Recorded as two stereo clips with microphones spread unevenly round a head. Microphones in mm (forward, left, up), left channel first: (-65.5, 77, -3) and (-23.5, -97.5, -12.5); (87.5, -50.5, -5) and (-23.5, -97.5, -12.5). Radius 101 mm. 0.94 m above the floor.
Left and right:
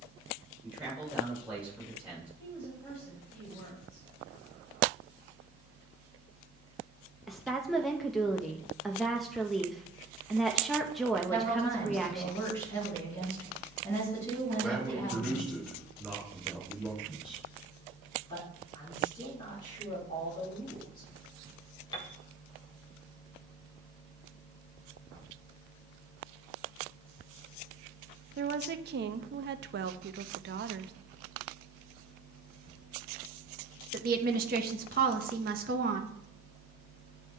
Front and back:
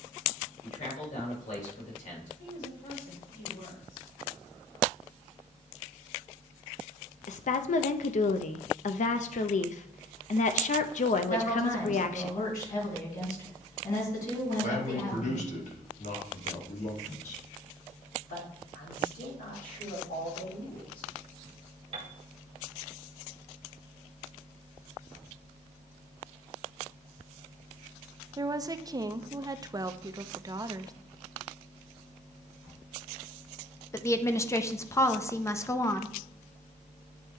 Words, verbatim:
He trampled down a place for the tent. He was a person of few words. A spasm of incredulity, a vast relief, and that sharp joy which comes of reaction. Lurched heavily against her, and as the two went up the avenue, produced it, not without reluctance. But I'm still not sure of all the rules. There was a king who had twelve beautiful daughters. But the administration's policy must go on.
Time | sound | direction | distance
0.6 | a man speaking | 5° left | 3 m
2.4 | a woman speaking | 25° left | 3.5 m
7.3 | a woman speaking | 10° left | 0.5 m
11.3 | a woman speaking | 25° left | 4.5 m
14.6 | a man speaking | 5° left | 2.5 m
18.3 | a man speaking | 35° left | 3 m
21.9 | a piano | 165° left | 1.0 m
28.4 | a woman speaking | 100° right | 0.7 m
33.9 | a woman speaking | 45° right | 0.8 m